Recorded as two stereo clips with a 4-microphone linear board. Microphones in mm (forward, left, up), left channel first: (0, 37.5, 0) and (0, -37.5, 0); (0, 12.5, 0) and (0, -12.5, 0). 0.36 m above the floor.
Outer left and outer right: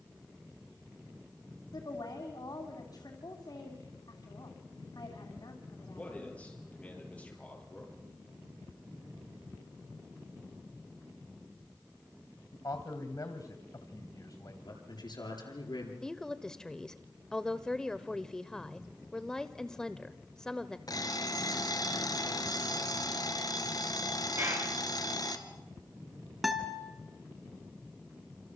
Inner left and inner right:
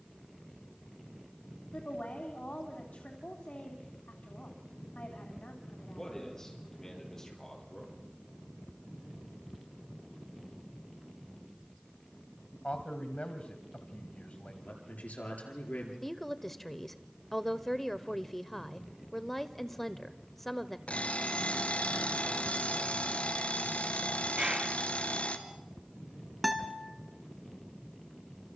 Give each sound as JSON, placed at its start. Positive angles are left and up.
{"t": 1.7, "sound": "a woman speaking", "side_deg": 65, "distance_m": 3.5}
{"t": 6.0, "sound": "a man speaking", "side_deg": 15, "distance_m": 8.5}
{"t": 12.5, "sound": "a man speaking", "side_deg": 55, "distance_m": 2.5}
{"t": 14.7, "sound": "a man speaking", "side_deg": 70, "distance_m": 7.5}
{"t": 16.0, "sound": "a woman speaking", "side_deg": 10, "distance_m": 1.0}
{"t": 20.9, "sound": "an alarm clock", "side_deg": 55, "distance_m": 2.5}
{"t": 24.4, "sound": "a clap", "side_deg": -40, "distance_m": 5.5}
{"t": 26.4, "sound": "a guitar", "side_deg": -5, "distance_m": 2.5}